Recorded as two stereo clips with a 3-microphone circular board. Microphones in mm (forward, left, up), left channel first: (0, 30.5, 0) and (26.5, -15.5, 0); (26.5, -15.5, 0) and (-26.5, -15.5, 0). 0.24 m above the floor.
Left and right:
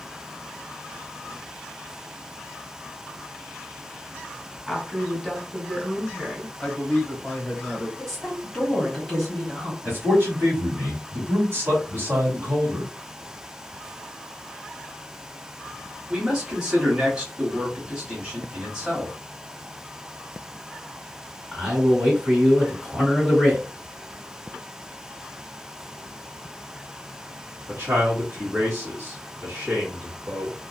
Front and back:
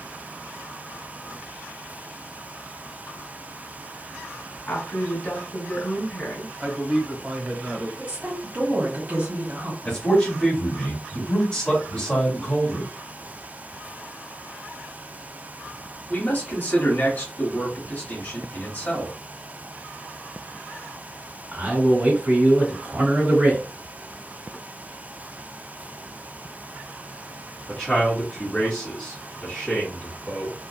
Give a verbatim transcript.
After you're done with your repairing. I believe if I had not... It's that door that gives me the hump. As fortune favored me, the brute slept beside the cauldron. We must consider next the work of distinction in itself. I will wait for you at the corner of the bridge. A child of two races, ashamed of both.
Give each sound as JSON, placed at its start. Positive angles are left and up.
{"t": 4.7, "sound": "a woman speaking", "azimuth_deg": 30, "distance_m": 1.9}
{"t": 6.6, "sound": "a man speaking", "azimuth_deg": 140, "distance_m": 1.0}
{"t": 8.0, "sound": "a woman speaking", "azimuth_deg": -160, "distance_m": 1.1}
{"t": 9.8, "sound": "a man speaking", "azimuth_deg": -55, "distance_m": 1.7}
{"t": 16.1, "sound": "a man speaking", "azimuth_deg": 5, "distance_m": 1.1}
{"t": 21.5, "sound": "a man speaking", "azimuth_deg": -145, "distance_m": 1.9}
{"t": 27.7, "sound": "a man speaking", "azimuth_deg": -60, "distance_m": 1.5}